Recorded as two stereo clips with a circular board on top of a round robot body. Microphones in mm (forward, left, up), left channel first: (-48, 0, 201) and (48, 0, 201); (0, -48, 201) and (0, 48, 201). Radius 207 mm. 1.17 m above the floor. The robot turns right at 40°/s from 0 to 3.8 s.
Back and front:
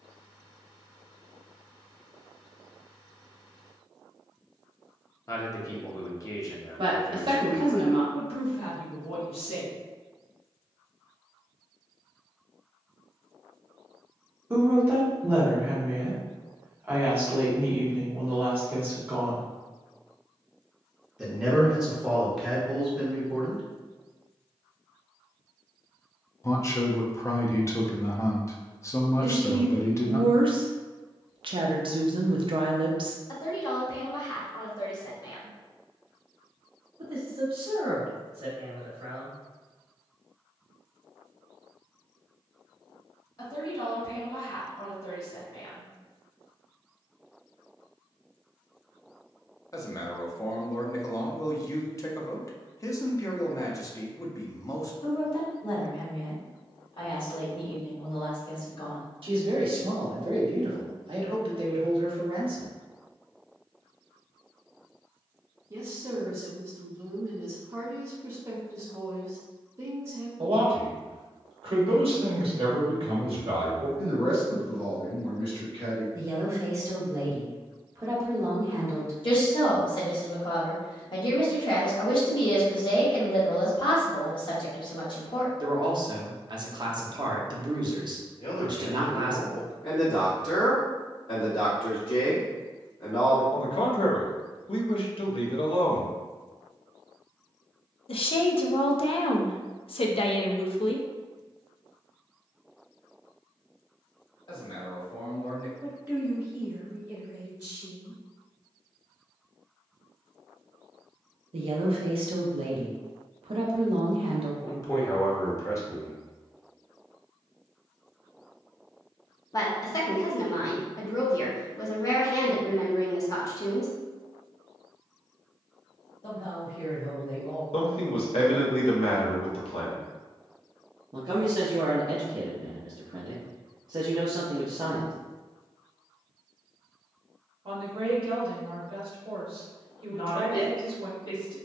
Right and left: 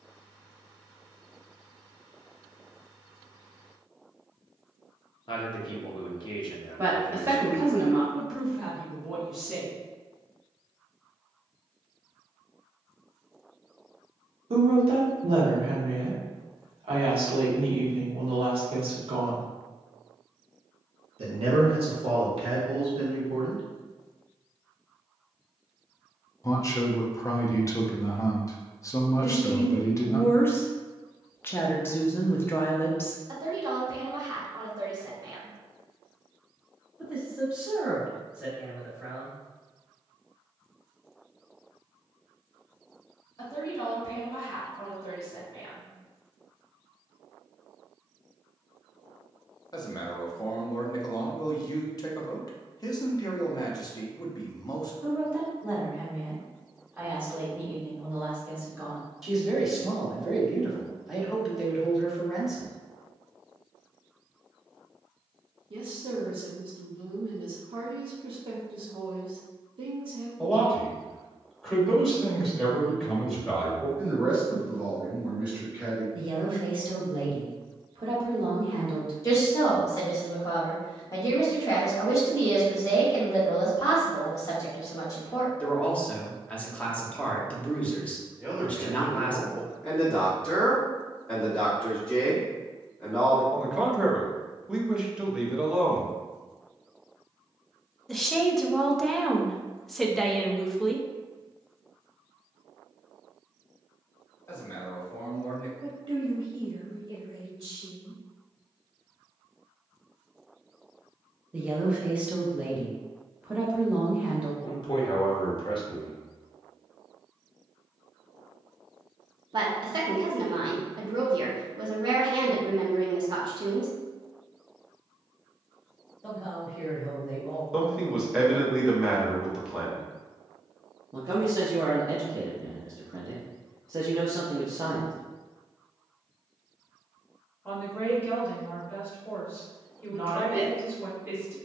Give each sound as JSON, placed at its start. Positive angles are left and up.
{"t": 5.3, "sound": "a man speaking", "azimuth_deg": -125, "distance_m": 0.7}
{"t": 6.8, "sound": "a woman speaking", "azimuth_deg": 25, "distance_m": 0.9}
{"t": 8.1, "sound": "a woman speaking", "azimuth_deg": 175, "distance_m": 0.8}
{"t": 14.5, "sound": "a woman speaking", "azimuth_deg": 70, "distance_m": 0.8}
{"t": 21.2, "sound": "a man speaking", "azimuth_deg": 85, "distance_m": 0.8}
{"t": 26.4, "sound": "a man speaking", "azimuth_deg": -135, "distance_m": 0.6}
{"t": 29.2, "sound": "a woman speaking", "azimuth_deg": -25, "distance_m": 0.5}
{"t": 33.3, "sound": "a woman speaking", "azimuth_deg": 135, "distance_m": 0.9}
{"t": 37.0, "sound": "a man speaking", "azimuth_deg": 10, "distance_m": 1.0}
{"t": 43.4, "sound": "a woman speaking", "azimuth_deg": -135, "distance_m": 1.6}
{"t": 49.7, "sound": "a man speaking", "azimuth_deg": -130, "distance_m": 0.7}
{"t": 55.0, "sound": "a woman speaking", "azimuth_deg": 160, "distance_m": 1.3}
{"t": 59.2, "sound": "a man speaking", "azimuth_deg": 5, "distance_m": 1.0}
{"t": 65.7, "sound": "a woman speaking", "azimuth_deg": 60, "distance_m": 0.5}
{"t": 70.4, "sound": "a man speaking", "azimuth_deg": -10, "distance_m": 1.0}
{"t": 74.0, "sound": "a man speaking", "azimuth_deg": 165, "distance_m": 1.7}
{"t": 76.1, "sound": "a woman speaking", "azimuth_deg": 60, "distance_m": 0.8}
{"t": 79.2, "sound": "a woman speaking", "azimuth_deg": -145, "distance_m": 1.0}
{"t": 85.6, "sound": "a man speaking", "azimuth_deg": -20, "distance_m": 0.9}
{"t": 88.4, "sound": "a man speaking", "azimuth_deg": 180, "distance_m": 1.4}
{"t": 89.8, "sound": "a man speaking", "azimuth_deg": -170, "distance_m": 1.2}
{"t": 93.5, "sound": "a man speaking", "azimuth_deg": 170, "distance_m": 0.6}
{"t": 98.1, "sound": "a woman speaking", "azimuth_deg": 180, "distance_m": 0.5}
{"t": 104.5, "sound": "a man speaking", "azimuth_deg": -150, "distance_m": 1.4}
{"t": 105.8, "sound": "a woman speaking", "azimuth_deg": 70, "distance_m": 1.2}
{"t": 111.5, "sound": "a woman speaking", "azimuth_deg": 10, "distance_m": 0.5}
{"t": 114.6, "sound": "a man speaking", "azimuth_deg": -125, "distance_m": 0.9}
{"t": 119.5, "sound": "a woman speaking", "azimuth_deg": 130, "distance_m": 0.6}
{"t": 126.2, "sound": "a man speaking", "azimuth_deg": 180, "distance_m": 1.5}
{"t": 127.7, "sound": "a man speaking", "azimuth_deg": 175, "distance_m": 0.6}
{"t": 131.1, "sound": "a man speaking", "azimuth_deg": 40, "distance_m": 0.7}
{"t": 137.7, "sound": "a woman speaking", "azimuth_deg": -20, "distance_m": 1.0}
{"t": 140.1, "sound": "a woman speaking", "azimuth_deg": 150, "distance_m": 1.2}